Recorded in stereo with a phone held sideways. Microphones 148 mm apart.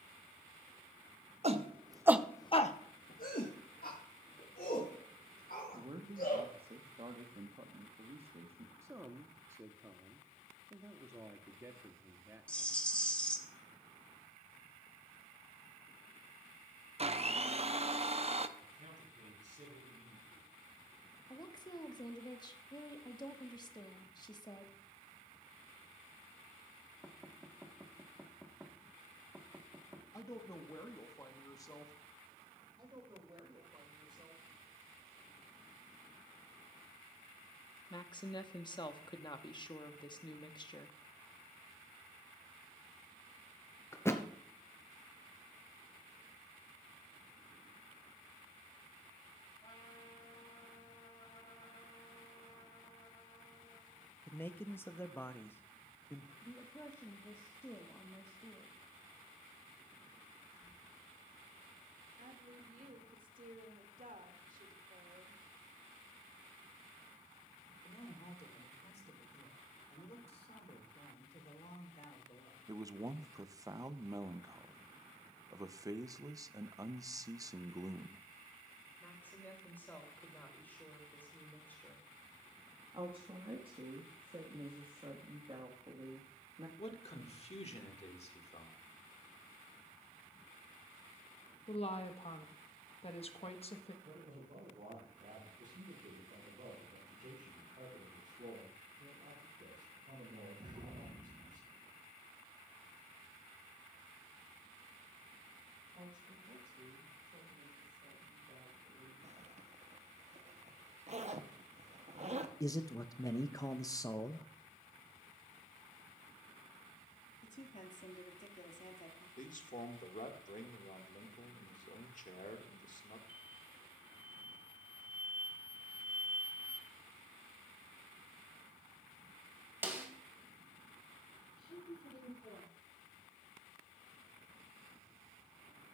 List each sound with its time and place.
1.4 s a shout: 45° right (ahead or behind), 1.2 m; by 6.5 s 80° left, 5 m
5.7 s a man speaking: 40° right (ahead or behind), 1.0 m
8.8 s a man speaking: 15° right (ahead or behind), 0.8 m
12.5 s a rattle: 10° left (ahead or behind), 1.0 m
17.0 s a blender: 45° right (ahead or behind), 0.7 m
18.6 s a man speaking: 55° right (ahead or behind), 6 m
21.3 s a woman speaking: 30° left (ahead or behind), 1.3 m
27.0 s knocking: 10° right (ahead or behind), 1.3 m
30.1 s a woman speaking: 25° left (ahead or behind), 1.1 m
32.8 s a woman speaking: 30° right (ahead or behind), 4 m
37.9 s a woman speaking: 30° left (ahead or behind), 1.0 m
43.9 s a thud: 15° left (ahead or behind), 1.0 m
49.6 s a trumpet: 35° left (ahead or behind), 6 m
54.3 s a man speaking: 15° left (ahead or behind), 0.7 m
56.4 s a woman speaking: 20° left (ahead or behind), 1.3 m
60.6 s a squeak: 25° right (ahead or behind), 4.5 m
62.2 s a woman speaking: 65° right (ahead or behind), 2 m
67.8 s a man speaking: 50° left (ahead or behind), 3 m
72.7 s a man speaking: 25° right (ahead or behind), 0.6 m
79.0 s a woman speaking: 15° left (ahead or behind), 3.5 m
82.9 s a woman speaking: 35° right (ahead or behind), 1.5 m
86.8 s a man speaking: 45° left (ahead or behind), 1.6 m
91.7 s a woman speaking: 45° left (ahead or behind), 1.2 m
94.0 s a man speaking: 65° right (ahead or behind), 7 m
100.6 s an explosion: 35° right (ahead or behind), 5 m
105.9 s a woman speaking: 50° right (ahead or behind), 4.5 m
109.2 s a zipper: 50° right (ahead or behind), 0.9 m
112.6 s a man speaking: 25° left (ahead or behind), 0.5 m
117.4 s a woman speaking: 55° left (ahead or behind), 1.9 m
119.4 s a man speaking: 60° left (ahead or behind), 1.5 m
123.3 s an explosion: 10° right (ahead or behind), 1.7 m
129.8 s a snare drum: 15° right (ahead or behind), 2 m
131.6 s a woman speaking: 45° left (ahead or behind), 5.5 m